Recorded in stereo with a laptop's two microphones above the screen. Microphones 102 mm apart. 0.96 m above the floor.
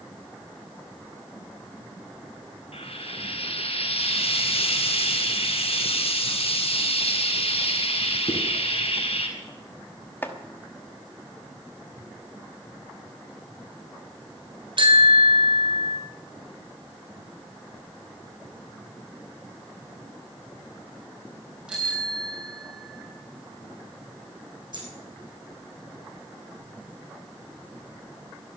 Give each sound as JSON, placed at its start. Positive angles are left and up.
{"t": 2.7, "sound": "frying", "side_deg": 75, "distance_m": 4.5}
{"t": 8.3, "sound": "a zipper", "side_deg": 80, "distance_m": 3.5}
{"t": 10.2, "sound": "chopping", "side_deg": 20, "distance_m": 1.1}
{"t": 14.8, "sound": "a bicycle bell", "side_deg": -55, "distance_m": 2.5}
{"t": 21.7, "sound": "a bicycle bell", "side_deg": -10, "distance_m": 3.5}
{"t": 24.7, "sound": "a dropped coin", "side_deg": -50, "distance_m": 6.5}